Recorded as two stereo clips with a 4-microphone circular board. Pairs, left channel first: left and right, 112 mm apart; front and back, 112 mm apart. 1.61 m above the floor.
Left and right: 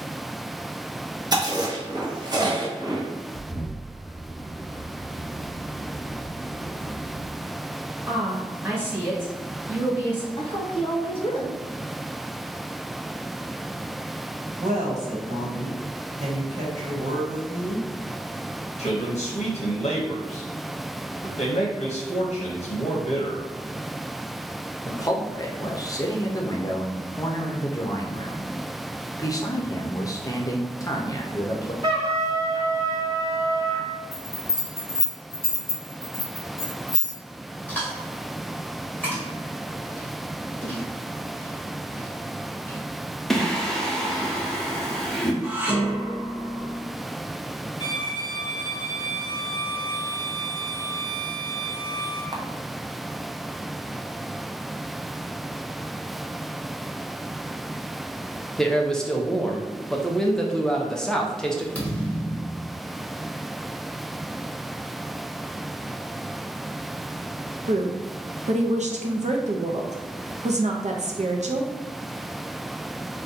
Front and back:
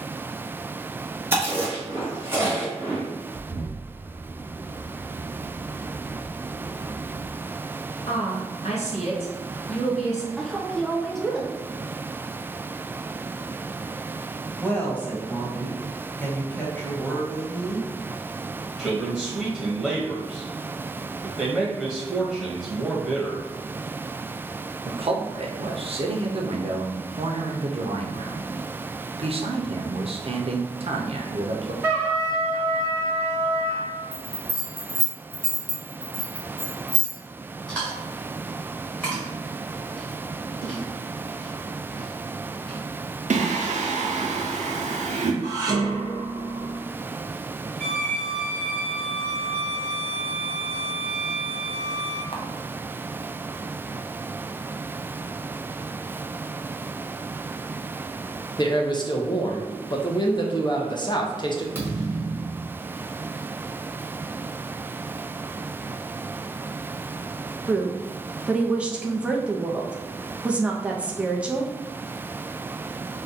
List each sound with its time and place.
1.3 s chewing: 120° right, 1.0 m
3.4 s an explosion: 30° right, 1.6 m
8.1 s a woman speaking: 15° right, 1.4 m
10.4 s a woman speaking: 85° left, 0.7 m
14.6 s a woman speaking: 75° right, 1.1 m
18.8 s a man speaking: 85° left, 0.8 m
24.9 s a man speaking: 150° left, 0.6 m
31.8 s a trumpet: 110° right, 1.6 m
34.1 s a bell: 65° right, 1.6 m
37.7 s chewing: 55° left, 1.4 m
43.3 s singing: 175° left, 0.5 m
45.4 s dishes clattering: 160° right, 0.7 m
47.8 s a violin: 70° left, 1.4 m
52.3 s a camera shutter: 40° right, 0.6 m
58.6 s a man speaking: 10° left, 0.5 m
61.8 s a thud: 145° left, 1.0 m
67.7 s a woman speaking: 100° right, 0.5 m